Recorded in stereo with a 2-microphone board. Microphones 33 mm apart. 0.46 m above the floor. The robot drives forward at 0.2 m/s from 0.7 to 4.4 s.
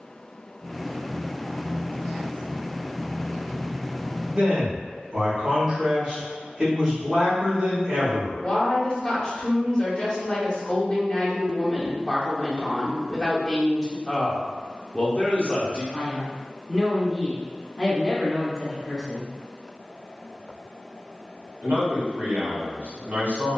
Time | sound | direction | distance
4.2 | a man speaking | 15° right (ahead or behind) | 1.4 m
8.4 | a woman speaking | 30° left (ahead or behind) | 0.9 m
14.1 | a man speaking | 30° left (ahead or behind) | 0.8 m
15.9 | a man speaking | 5° left (ahead or behind) | 0.9 m
21.6 | a man speaking | 55° right (ahead or behind) | 1.4 m